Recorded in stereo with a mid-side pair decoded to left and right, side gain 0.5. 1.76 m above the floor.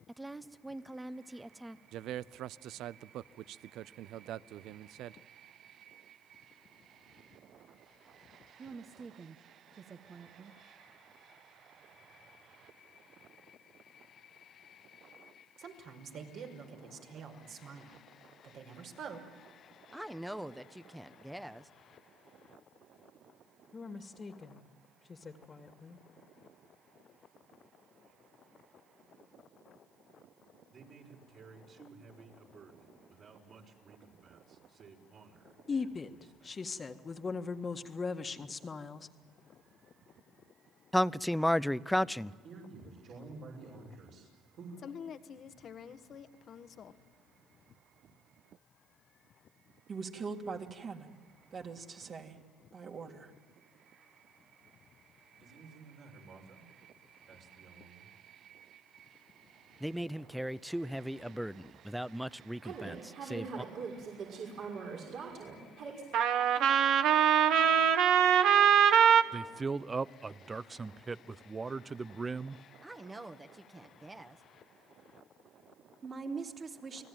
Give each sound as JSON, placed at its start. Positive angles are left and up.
{"t": 0.1, "sound": "a woman speaking", "azimuth_deg": -5, "distance_m": 1.0}
{"t": 1.9, "sound": "a man speaking", "azimuth_deg": -65, "distance_m": 0.7}
{"t": 8.6, "sound": "a woman speaking", "azimuth_deg": -35, "distance_m": 1.4}
{"t": 15.6, "sound": "a woman speaking", "azimuth_deg": -60, "distance_m": 5.5}
{"t": 19.9, "sound": "a woman speaking", "azimuth_deg": 0, "distance_m": 1.1}
{"t": 23.7, "sound": "a woman speaking", "azimuth_deg": 35, "distance_m": 2.0}
{"t": 30.7, "sound": "a man speaking", "azimuth_deg": -50, "distance_m": 6.0}
{"t": 35.7, "sound": "a woman speaking", "azimuth_deg": 35, "distance_m": 1.8}
{"t": 40.9, "sound": "a man speaking", "azimuth_deg": 10, "distance_m": 0.6}
{"t": 42.4, "sound": "a man speaking", "azimuth_deg": -55, "distance_m": 6.5}
{"t": 44.8, "sound": "a woman speaking", "azimuth_deg": 55, "distance_m": 1.5}
{"t": 49.9, "sound": "a woman speaking", "azimuth_deg": -40, "distance_m": 3.0}
{"t": 55.4, "sound": "a man speaking", "azimuth_deg": -55, "distance_m": 7.0}
{"t": 59.8, "sound": "a man speaking", "azimuth_deg": 0, "distance_m": 0.6}
{"t": 62.6, "sound": "a woman speaking", "azimuth_deg": -60, "distance_m": 6.0}
{"t": 66.1, "sound": "a trumpet", "azimuth_deg": -70, "distance_m": 1.5}
{"t": 69.3, "sound": "a man speaking", "azimuth_deg": -20, "distance_m": 0.8}
{"t": 72.8, "sound": "a woman speaking", "azimuth_deg": -15, "distance_m": 1.5}
{"t": 76.0, "sound": "a woman speaking", "azimuth_deg": -30, "distance_m": 3.5}